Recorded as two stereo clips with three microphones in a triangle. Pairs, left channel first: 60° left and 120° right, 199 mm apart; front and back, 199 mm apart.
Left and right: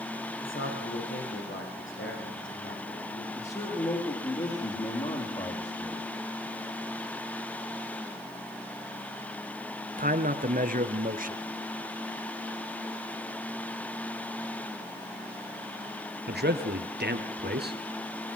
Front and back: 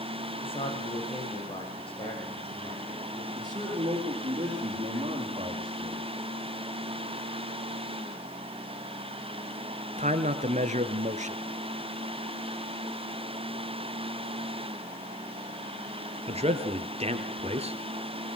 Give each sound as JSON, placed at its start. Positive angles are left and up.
{"t": 0.4, "sound": "a man speaking", "azimuth_deg": 65, "distance_m": 8.5}
{"t": 3.4, "sound": "a man speaking", "azimuth_deg": 120, "distance_m": 5.0}
{"t": 10.0, "sound": "a man speaking", "azimuth_deg": -140, "distance_m": 1.5}
{"t": 16.3, "sound": "a man speaking", "azimuth_deg": -130, "distance_m": 2.5}